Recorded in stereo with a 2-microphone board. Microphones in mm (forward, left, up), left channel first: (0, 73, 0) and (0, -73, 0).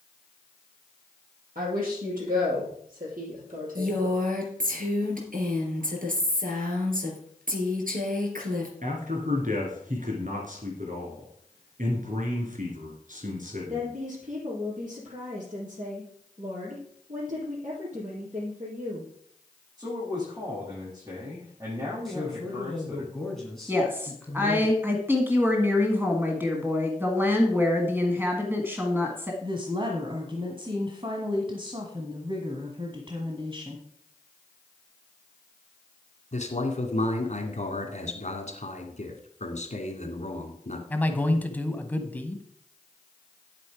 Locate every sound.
1.6 s a woman speaking: 80° right, 5.5 m; by 4.2 s 65° right (ahead or behind), 4.5 m
3.8 s a woman speaking: 70° right (ahead or behind), 3.5 m
8.8 s a man speaking: 65° right (ahead or behind), 2.5 m
13.7 s a woman speaking: 65° right (ahead or behind), 4 m
19.8 s a man speaking: 25° right (ahead or behind), 7.5 m
22.1 s a man speaking: 5° left (ahead or behind), 2.5 m
23.7 s a woman speaking: 15° right (ahead or behind), 1.4 m
29.4 s a woman speaking: 35° right (ahead or behind), 1.5 m
36.3 s a man speaking: 55° left (ahead or behind), 2 m
40.9 s a man speaking: 10° left (ahead or behind), 1.0 m